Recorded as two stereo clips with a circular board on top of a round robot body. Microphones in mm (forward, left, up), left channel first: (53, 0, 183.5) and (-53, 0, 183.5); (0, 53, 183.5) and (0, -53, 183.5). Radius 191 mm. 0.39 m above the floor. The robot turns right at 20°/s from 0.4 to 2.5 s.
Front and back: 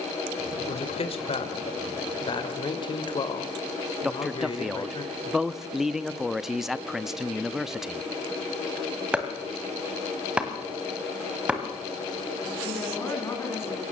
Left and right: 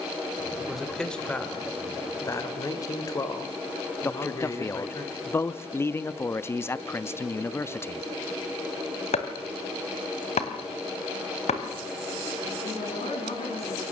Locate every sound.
0.6 s a man speaking: straight ahead, 2.5 m; by 5.0 s 35° left, 2.5 m
4.0 s a man speaking: 100° left, 0.9 m
9.1 s chopping: 100° left, 2 m
12.6 s a woman speaking: 70° left, 5.5 m